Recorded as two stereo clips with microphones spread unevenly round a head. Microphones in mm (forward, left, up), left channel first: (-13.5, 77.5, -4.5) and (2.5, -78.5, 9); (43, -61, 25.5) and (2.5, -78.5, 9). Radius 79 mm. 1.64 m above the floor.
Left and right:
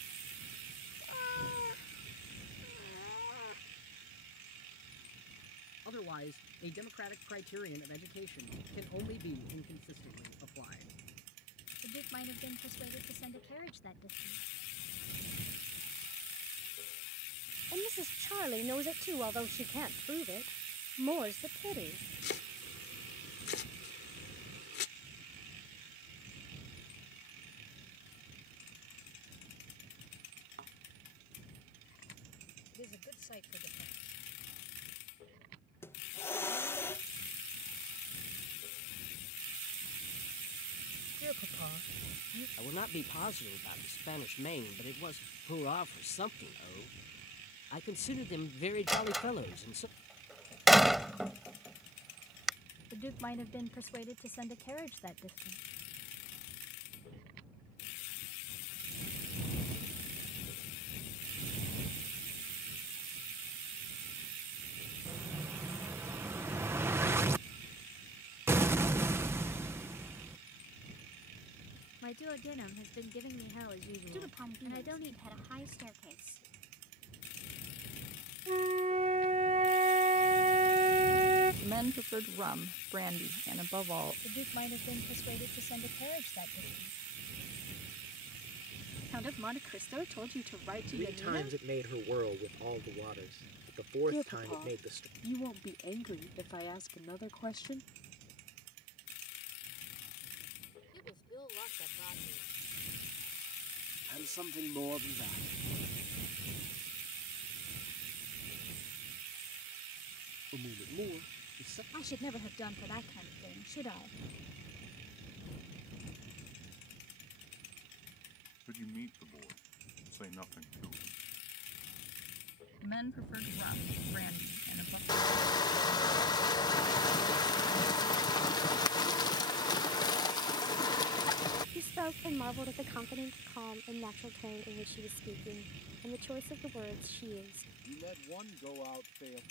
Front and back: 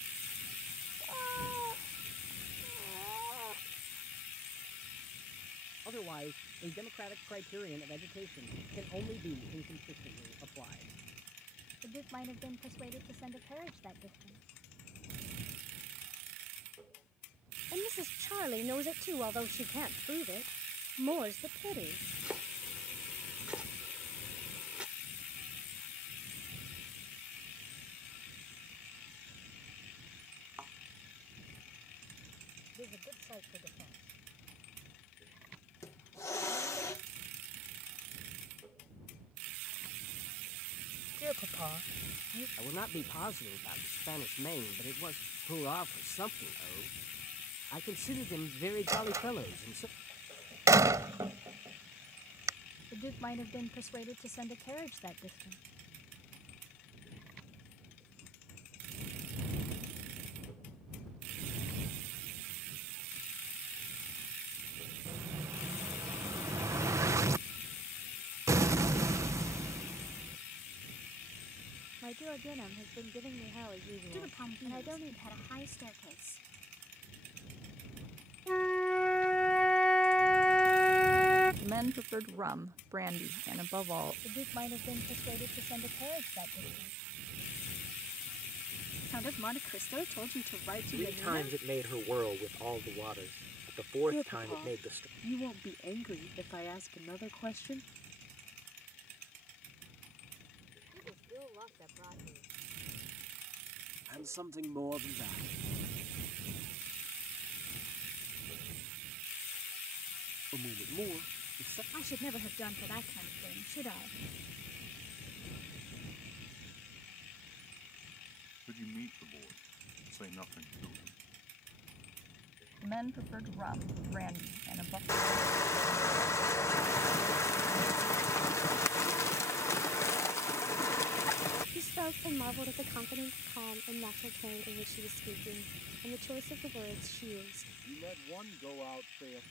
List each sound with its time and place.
1.0 s a cat meowing: 125° left
5.8 s a man speaking: 100° left
11.8 s a woman speaking: 115° left
17.7 s a woman speaking: 155° right
22.2 s chopping: 110° left
30.6 s a thud: 115° right
32.8 s a man speaking: 135° left
35.8 s a hiss: 20° left
41.2 s a woman speaking: 105° right
42.6 s a man speaking: 40° left
48.9 s a door slam: 175° right
52.9 s a woman speaking: 15° left
65.0 s an explosion: 155° right
72.0 s a woman speaking: 120° left
74.1 s a woman speaking: 5° right
78.5 s a flute: 35° right
81.6 s a woman speaking: 150° right
84.2 s a woman speaking: 145° left
89.1 s a woman speaking: 5° right
90.9 s a man speaking: 115° right
94.1 s a woman speaking: 30° left
100.9 s a woman speaking: 160° left
104.1 s a man speaking: 150° right
110.5 s a man speaking: 115° right
111.9 s a woman speaking: 25° left
118.7 s a man speaking: 20° left
122.8 s a woman speaking: 115° left
125.1 s crushing: 30° left
131.8 s a woman speaking: 165° right
137.8 s a man speaking: 40° left